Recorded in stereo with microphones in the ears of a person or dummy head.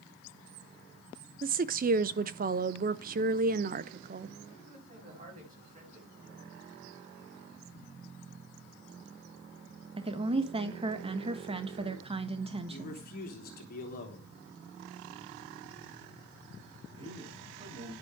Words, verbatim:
The six years which followed were purely anarchical. I could only thank her and her friend for their kind intentions. She refuses to be alone.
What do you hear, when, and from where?
1.4 s a woman speaking: 40° right (ahead or behind), 0.7 m
4.6 s a man speaking: 45° right (ahead or behind), 8.5 m
10.0 s a woman speaking: 30° right (ahead or behind), 1.4 m
12.7 s a man speaking: 55° left (ahead or behind), 3 m
17.0 s a man speaking: 30° right (ahead or behind), 8.5 m